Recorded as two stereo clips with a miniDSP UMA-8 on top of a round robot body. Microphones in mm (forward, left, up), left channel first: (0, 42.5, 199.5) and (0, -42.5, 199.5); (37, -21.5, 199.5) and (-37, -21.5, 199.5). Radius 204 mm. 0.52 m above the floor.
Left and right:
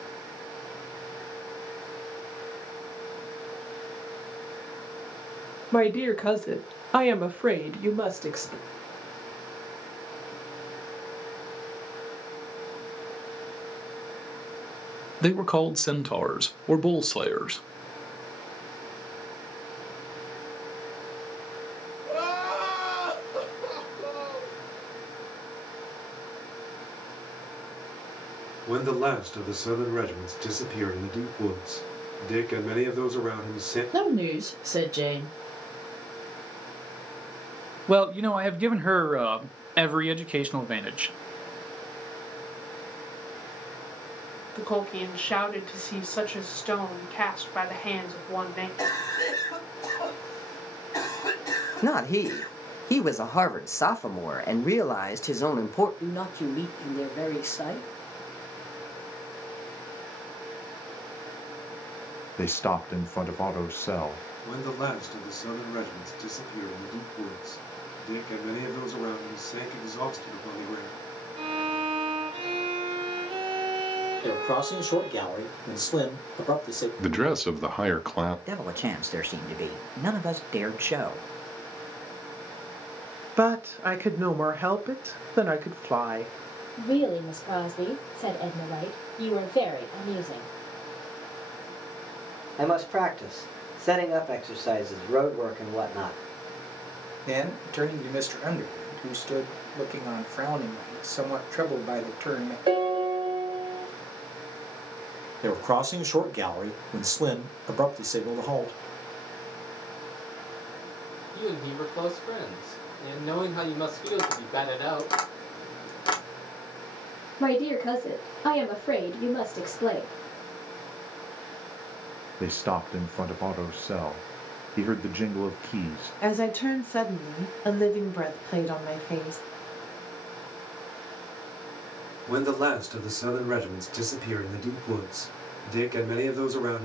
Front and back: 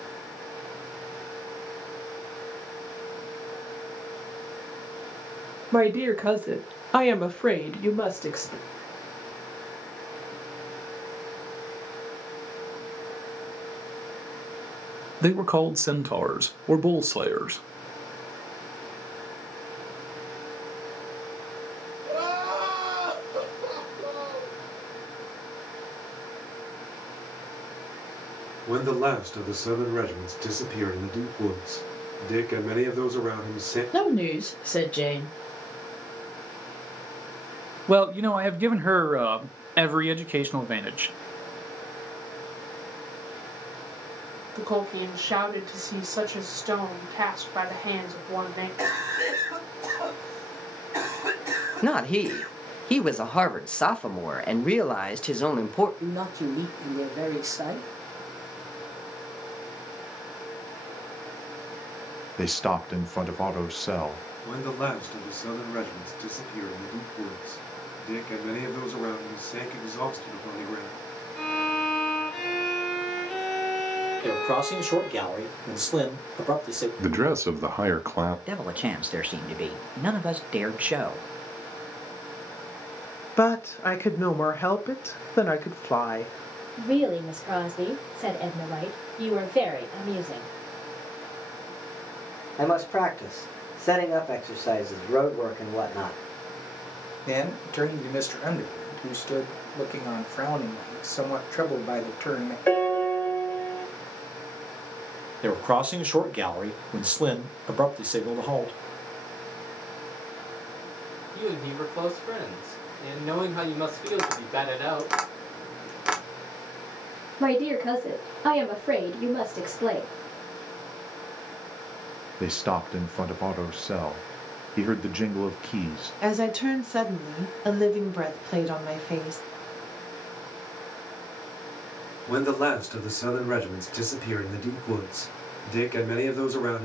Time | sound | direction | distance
5.7 | a woman speaking | 150° left | 1.0 m
15.2 | a man speaking | 170° left | 0.7 m
22.1 | crying | 175° right | 0.6 m
28.7 | a man speaking | 165° right | 1.4 m
33.9 | a woman speaking | 65° right | 0.9 m
37.9 | a man speaking | 150° right | 0.6 m
44.5 | a woman speaking | 165° left | 1.3 m
48.8 | a cough | 130° left | 2.5 m
51.8 | a woman speaking | 65° left | 0.7 m
56.0 | a man speaking | 145° left | 1.0 m
62.4 | a man speaking | 90° left | 0.7 m
64.4 | a man speaking | 65° left | 1.8 m
71.4 | a violin | 90° right | 1.1 m
74.2 | a man speaking | 100° left | 1.7 m
77.0 | a man speaking | 175° right | 0.7 m
78.5 | a man speaking | 125° right | 0.8 m
83.4 | a woman speaking | 40° right | 0.8 m
86.8 | a woman speaking | 105° left | 1.8 m
92.6 | a man speaking | 20° right | 1.5 m
97.3 | a man speaking | 45° right | 1.5 m
102.7 | a piano | 70° right | 0.7 m
105.4 | a man speaking | 115° right | 1.0 m
111.3 | a man speaking | 120° left | 1.9 m
114.1 | tapping | 105° left | 0.8 m
117.4 | a woman speaking | 110° left | 1.6 m
122.4 | a man speaking | 120° right | 0.6 m
126.2 | a woman speaking | 120° left | 1.3 m
132.3 | a man speaking | 55° right | 2.0 m